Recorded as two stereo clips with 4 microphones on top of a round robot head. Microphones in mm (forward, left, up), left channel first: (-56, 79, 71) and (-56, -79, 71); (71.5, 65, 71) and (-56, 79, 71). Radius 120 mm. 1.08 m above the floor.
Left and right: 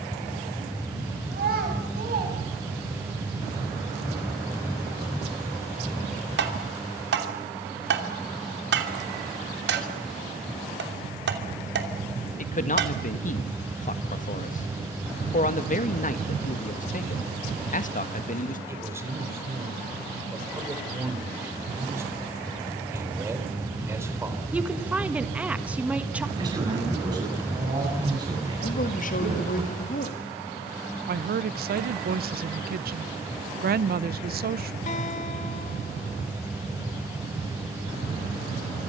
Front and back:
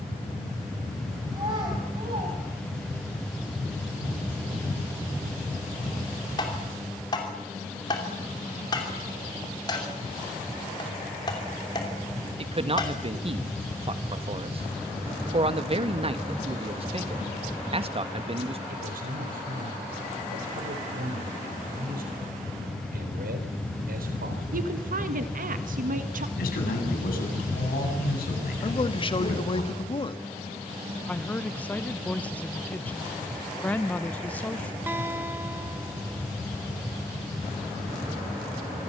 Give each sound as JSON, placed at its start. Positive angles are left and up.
{"t": 1.3, "sound": "a child speaking", "azimuth_deg": -115, "distance_m": 3.5}
{"t": 6.4, "sound": "tapping", "azimuth_deg": -75, "distance_m": 3.0}
{"t": 12.4, "sound": "a man speaking", "azimuth_deg": 130, "distance_m": 1.7}
{"t": 18.7, "sound": "a man speaking", "azimuth_deg": -165, "distance_m": 4.0}
{"t": 24.5, "sound": "a woman speaking", "azimuth_deg": -170, "distance_m": 1.6}
{"t": 26.4, "sound": "a man speaking", "azimuth_deg": -20, "distance_m": 8.0}
{"t": 28.6, "sound": "a man speaking", "azimuth_deg": 45, "distance_m": 1.9}
{"t": 31.1, "sound": "a woman speaking", "azimuth_deg": -85, "distance_m": 0.8}
{"t": 34.9, "sound": "a guitar", "azimuth_deg": 105, "distance_m": 0.9}